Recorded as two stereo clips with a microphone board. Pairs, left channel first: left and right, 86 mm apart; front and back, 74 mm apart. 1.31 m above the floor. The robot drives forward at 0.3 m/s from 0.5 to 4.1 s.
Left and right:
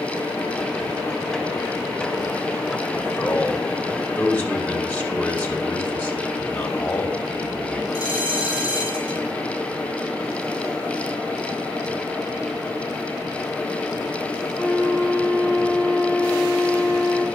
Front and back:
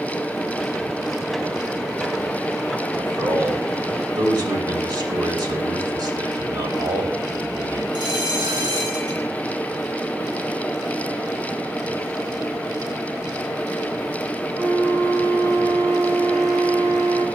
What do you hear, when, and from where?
3.0 s a man speaking: 155° left, 1.7 m; by 7.8 s 160° left, 2.0 m
7.9 s a bell: 170° right, 4 m
14.6 s a flute: 160° left, 1.4 m